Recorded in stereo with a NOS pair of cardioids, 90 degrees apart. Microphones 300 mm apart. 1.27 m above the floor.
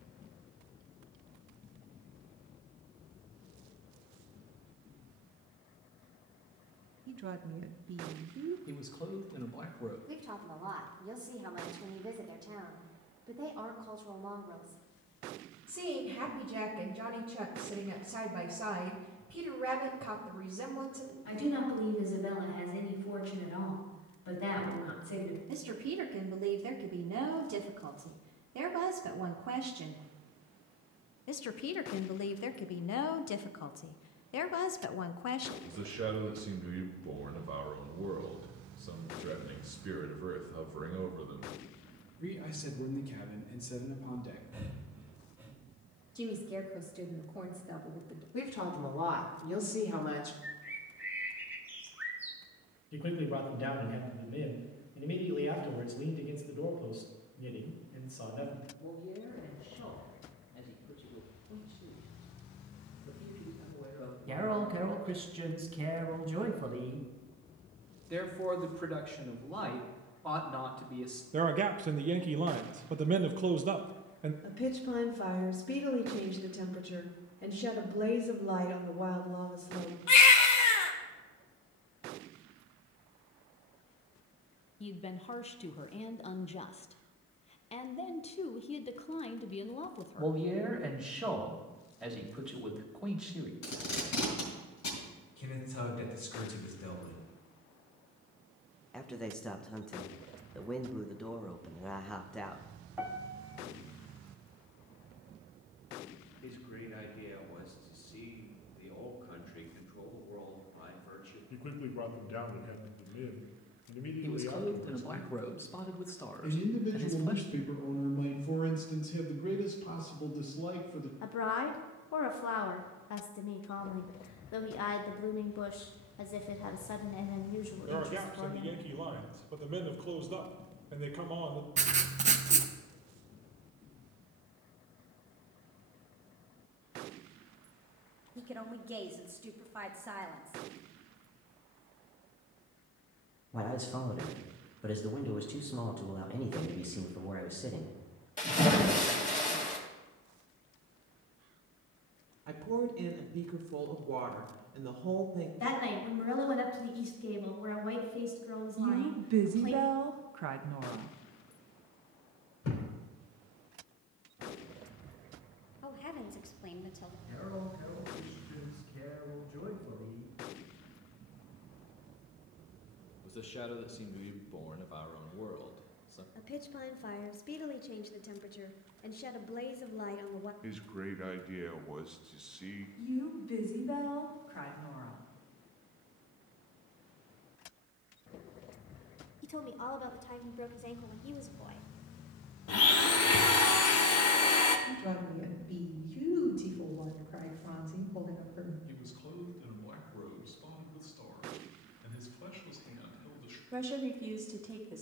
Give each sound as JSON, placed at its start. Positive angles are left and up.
{"t": 7.1, "sound": "a woman speaking", "azimuth_deg": -40, "distance_m": 0.5}
{"t": 8.7, "sound": "a man speaking", "azimuth_deg": 10, "distance_m": 1.5}
{"t": 10.1, "sound": "a woman speaking", "azimuth_deg": -15, "distance_m": 1.3}
{"t": 15.7, "sound": "a woman speaking", "azimuth_deg": -20, "distance_m": 1.6}
{"t": 21.2, "sound": "a woman speaking", "azimuth_deg": 65, "distance_m": 3.0}
{"t": 25.5, "sound": "a woman speaking", "azimuth_deg": -60, "distance_m": 0.9}
{"t": 31.3, "sound": "a woman speaking", "azimuth_deg": 60, "distance_m": 0.7}
{"t": 35.6, "sound": "a man speaking", "azimuth_deg": -45, "distance_m": 1.2}
{"t": 42.2, "sound": "a man speaking", "azimuth_deg": 35, "distance_m": 1.7}
{"t": 44.5, "sound": "breathing", "azimuth_deg": -5, "distance_m": 1.3}
{"t": 46.1, "sound": "a woman speaking", "azimuth_deg": 15, "distance_m": 1.9}
{"t": 48.3, "sound": "a woman speaking", "azimuth_deg": 60, "distance_m": 1.4}
{"t": 50.4, "sound": "a bird", "azimuth_deg": -5, "distance_m": 1.2}
{"t": 52.9, "sound": "a man speaking", "azimuth_deg": 50, "distance_m": 2.5}
{"t": 58.8, "sound": "a man speaking", "azimuth_deg": 70, "distance_m": 1.6}
{"t": 64.3, "sound": "a man speaking", "azimuth_deg": -20, "distance_m": 1.8}
{"t": 68.1, "sound": "a man speaking", "azimuth_deg": 5, "distance_m": 1.6}
{"t": 71.3, "sound": "a man speaking", "azimuth_deg": -25, "distance_m": 0.6}
{"t": 74.4, "sound": "a woman speaking", "azimuth_deg": 40, "distance_m": 1.9}
{"t": 80.1, "sound": "a baby crying", "azimuth_deg": 65, "distance_m": 1.1}
{"t": 84.8, "sound": "a woman speaking", "azimuth_deg": 20, "distance_m": 0.7}
{"t": 90.2, "sound": "a man speaking", "azimuth_deg": 0, "distance_m": 2.0}
{"t": 93.6, "sound": "tape being pulled", "azimuth_deg": 70, "distance_m": 3.5}
{"t": 95.4, "sound": "a man speaking", "azimuth_deg": 70, "distance_m": 3.0}
{"t": 98.9, "sound": "a man speaking", "azimuth_deg": 5, "distance_m": 0.8}
{"t": 103.0, "sound": "a piano", "azimuth_deg": -5, "distance_m": 1.3}
{"t": 106.4, "sound": "a man speaking", "azimuth_deg": 50, "distance_m": 2.0}
{"t": 111.5, "sound": "a man speaking", "azimuth_deg": 60, "distance_m": 1.4}
{"t": 114.2, "sound": "a man speaking", "azimuth_deg": 10, "distance_m": 1.2}
{"t": 116.4, "sound": "a man speaking", "azimuth_deg": 25, "distance_m": 1.7}
{"t": 121.2, "sound": "a woman speaking", "azimuth_deg": 65, "distance_m": 0.6}
{"t": 127.9, "sound": "a man speaking", "azimuth_deg": -20, "distance_m": 1.4}
{"t": 131.8, "sound": "writing", "azimuth_deg": -25, "distance_m": 0.6}
{"t": 138.3, "sound": "a woman speaking", "azimuth_deg": -5, "distance_m": 1.3}
{"t": 143.5, "sound": "a man speaking", "azimuth_deg": 10, "distance_m": 1.4}
{"t": 148.4, "sound": "a splash", "azimuth_deg": 25, "distance_m": 1.7}
{"t": 152.5, "sound": "a woman speaking", "azimuth_deg": -60, "distance_m": 1.0}
{"t": 155.6, "sound": "a woman speaking", "azimuth_deg": 60, "distance_m": 3.0}
{"t": 158.8, "sound": "a woman speaking", "azimuth_deg": -60, "distance_m": 0.5}
{"t": 162.6, "sound": "a thud", "azimuth_deg": 60, "distance_m": 2.5}
{"t": 165.8, "sound": "a woman speaking", "azimuth_deg": 25, "distance_m": 1.0}
{"t": 167.3, "sound": "a man speaking", "azimuth_deg": 60, "distance_m": 2.5}
{"t": 173.2, "sound": "a man speaking", "azimuth_deg": 20, "distance_m": 0.9}
{"t": 176.3, "sound": "a woman speaking", "azimuth_deg": 30, "distance_m": 0.8}
{"t": 180.6, "sound": "a man speaking", "azimuth_deg": 0, "distance_m": 1.0}
{"t": 183.0, "sound": "a woman speaking", "azimuth_deg": 65, "distance_m": 2.5}
{"t": 189.4, "sound": "a woman speaking", "azimuth_deg": 25, "distance_m": 0.8}
{"t": 192.7, "sound": "a blender", "azimuth_deg": 55, "distance_m": 1.0}
{"t": 194.9, "sound": "a woman speaking", "azimuth_deg": 35, "distance_m": 2.0}
{"t": 198.9, "sound": "a man speaking", "azimuth_deg": 45, "distance_m": 2.5}
{"t": 203.7, "sound": "a woman speaking", "azimuth_deg": -10, "distance_m": 1.9}